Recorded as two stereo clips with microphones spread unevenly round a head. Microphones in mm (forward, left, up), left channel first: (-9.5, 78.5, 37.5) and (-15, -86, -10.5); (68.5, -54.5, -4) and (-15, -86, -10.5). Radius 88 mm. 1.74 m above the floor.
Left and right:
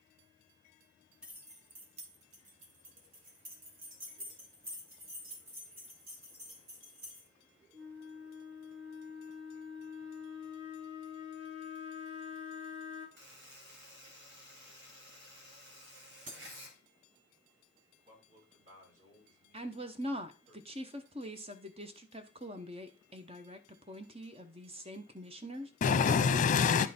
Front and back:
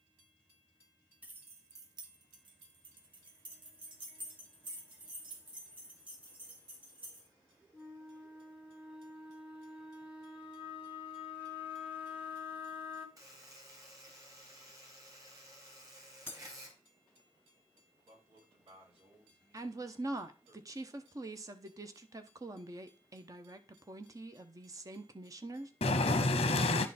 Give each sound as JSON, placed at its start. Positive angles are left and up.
{"t": 1.2, "sound": "keys jangling", "azimuth_deg": 145, "distance_m": 0.7}
{"t": 7.7, "sound": "a flute", "azimuth_deg": -90, "distance_m": 2.5}
{"t": 13.2, "sound": "a buzzer", "azimuth_deg": -115, "distance_m": 2.5}
{"t": 16.3, "sound": "breaking glass", "azimuth_deg": -40, "distance_m": 2.5}
{"t": 18.0, "sound": "a man speaking", "azimuth_deg": -135, "distance_m": 6.5}
{"t": 19.5, "sound": "a woman speaking", "azimuth_deg": -150, "distance_m": 0.7}
{"t": 25.8, "sound": "boiling", "azimuth_deg": 45, "distance_m": 0.5}